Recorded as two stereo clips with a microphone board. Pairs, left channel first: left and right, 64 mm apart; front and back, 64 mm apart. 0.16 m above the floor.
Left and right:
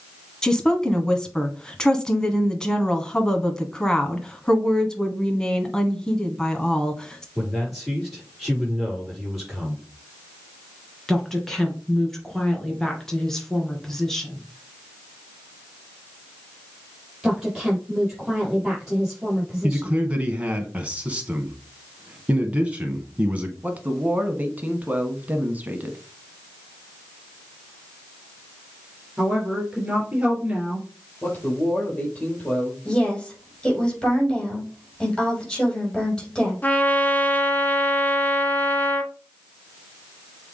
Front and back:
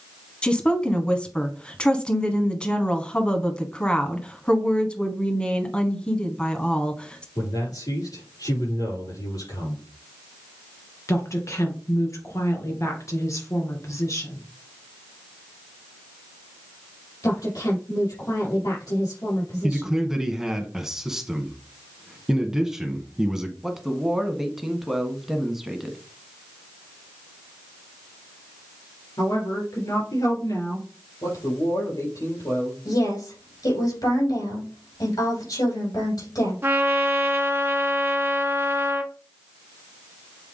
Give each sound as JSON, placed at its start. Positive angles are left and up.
{"t": 0.4, "sound": "a woman speaking", "azimuth_deg": 35, "distance_m": 1.2}
{"t": 7.3, "sound": "a man speaking", "azimuth_deg": 0, "distance_m": 5.5}
{"t": 11.1, "sound": "a woman speaking", "azimuth_deg": 10, "distance_m": 2.5}
{"t": 17.2, "sound": "a woman speaking", "azimuth_deg": -5, "distance_m": 4.5}
{"t": 19.6, "sound": "a man speaking", "azimuth_deg": -110, "distance_m": 1.0}
{"t": 23.6, "sound": "a man speaking", "azimuth_deg": -100, "distance_m": 1.3}
{"t": 29.2, "sound": "a woman speaking", "azimuth_deg": -20, "distance_m": 3.0}
{"t": 31.2, "sound": "a man speaking", "azimuth_deg": 15, "distance_m": 4.5}
{"t": 32.9, "sound": "a woman speaking", "azimuth_deg": 10, "distance_m": 6.0}
{"t": 36.6, "sound": "a trumpet", "azimuth_deg": 140, "distance_m": 1.4}